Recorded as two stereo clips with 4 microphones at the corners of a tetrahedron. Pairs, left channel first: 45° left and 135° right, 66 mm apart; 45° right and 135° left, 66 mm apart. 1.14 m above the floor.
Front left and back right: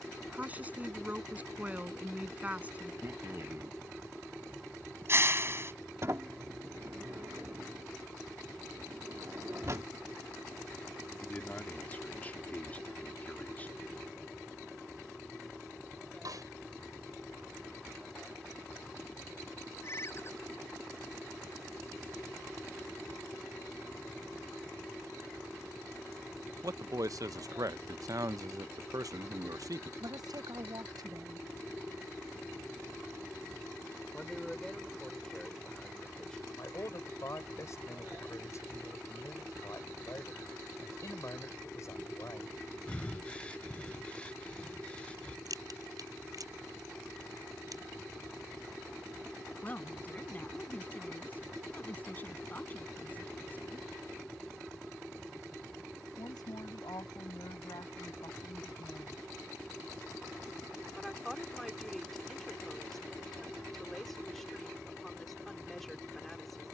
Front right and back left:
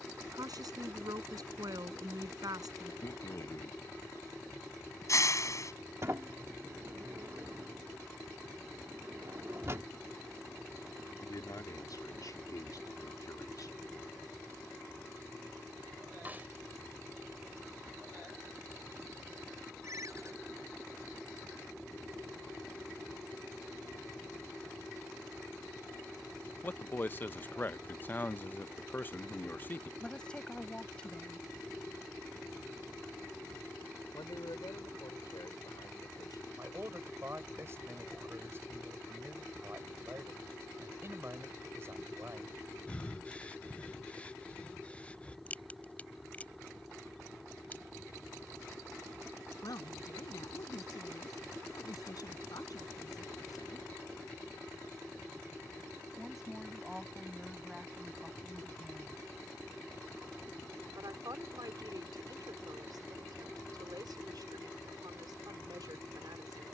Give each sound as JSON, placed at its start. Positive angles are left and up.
{"t": 0.3, "sound": "a woman speaking", "azimuth_deg": 155}
{"t": 3.0, "sound": "a rattle", "azimuth_deg": -85}
{"t": 6.0, "sound": "a sliding door", "azimuth_deg": 180}
{"t": 11.2, "sound": "a man speaking", "azimuth_deg": -20}
{"t": 16.2, "sound": "a snare drum", "azimuth_deg": -160}
{"t": 19.8, "sound": "a ringtone", "azimuth_deg": 95}
{"t": 26.6, "sound": "a man speaking", "azimuth_deg": -105}
{"t": 30.0, "sound": "a woman speaking", "azimuth_deg": -120}
{"t": 34.1, "sound": "a man speaking", "azimuth_deg": -35}
{"t": 36.6, "sound": "a man speaking", "azimuth_deg": 85}
{"t": 42.9, "sound": "breathing", "azimuth_deg": -5}
{"t": 45.5, "sound": "a crack", "azimuth_deg": -110}
{"t": 49.6, "sound": "a woman speaking", "azimuth_deg": -20}
{"t": 56.2, "sound": "a woman speaking", "azimuth_deg": 50}
{"t": 61.0, "sound": "a woman speaking", "azimuth_deg": 130}